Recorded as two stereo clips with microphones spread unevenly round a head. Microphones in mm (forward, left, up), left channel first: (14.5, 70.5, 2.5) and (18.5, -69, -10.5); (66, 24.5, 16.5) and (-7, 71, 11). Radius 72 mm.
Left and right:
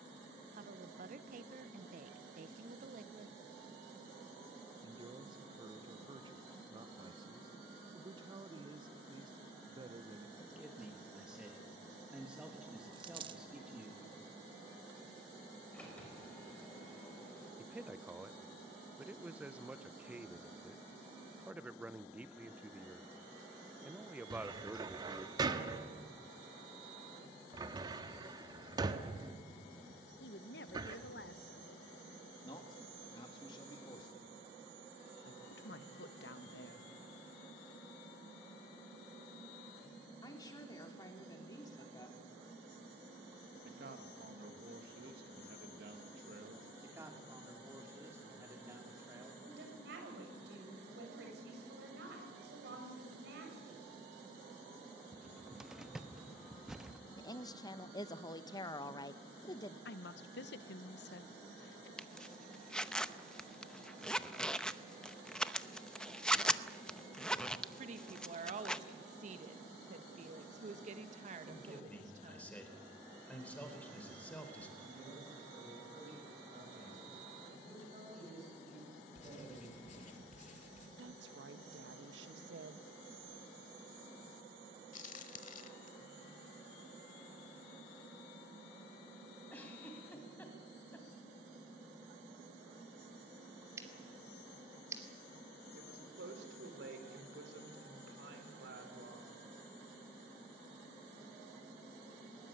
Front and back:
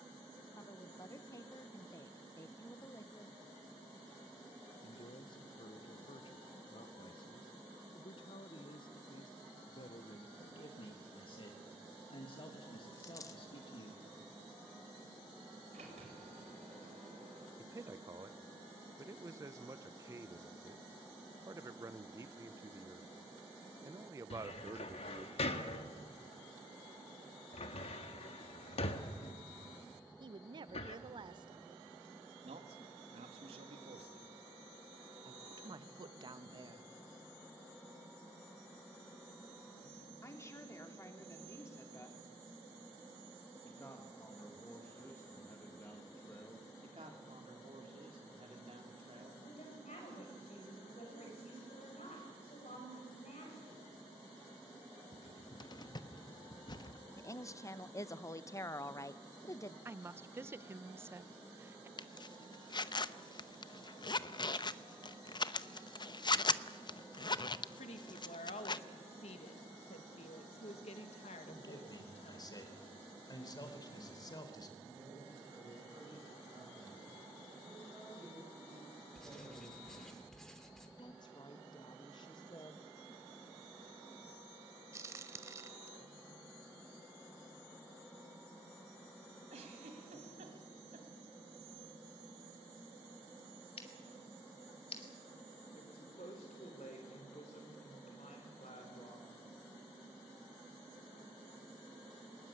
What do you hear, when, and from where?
0.5 s a woman speaking: 95° right, 0.7 m
4.8 s a man speaking: 45° right, 1.0 m
10.4 s a man speaking: 5° right, 1.8 m
12.9 s a dropped coin: 40° right, 0.7 m
15.7 s a sliding door: 175° left, 5 m
17.6 s a man speaking: 165° right, 0.6 m
24.3 s a cupboard door: 25° right, 1.4 m
30.2 s a woman speaking: 115° left, 0.9 m
32.4 s a man speaking: 160° left, 2 m
35.2 s a woman speaking: 115° left, 1.4 m
40.2 s a woman speaking: 25° left, 3.5 m
43.6 s a man speaking: 105° right, 1.8 m
46.8 s a man speaking: 165° right, 3 m
49.4 s a woman speaking: 75° right, 6.5 m
55.1 s a cupboard door: straight ahead, 0.7 m
57.2 s a woman speaking: 25° left, 0.9 m
59.9 s a woman speaking: 85° left, 0.8 m
62.0 s a zipper: 10° left, 0.7 m
67.8 s a woman speaking: 50° right, 1.4 m
71.5 s a man speaking: 10° left, 4 m
74.8 s a man speaking: 140° right, 7 m
79.2 s writing: 50° left, 3 m
81.0 s a woman speaking: 95° right, 1.1 m
84.9 s a crack: 90° left, 1.3 m
89.5 s a giggle: 170° left, 2.5 m
93.8 s scissors: 15° right, 2.5 m
95.8 s a woman speaking: 80° right, 4 m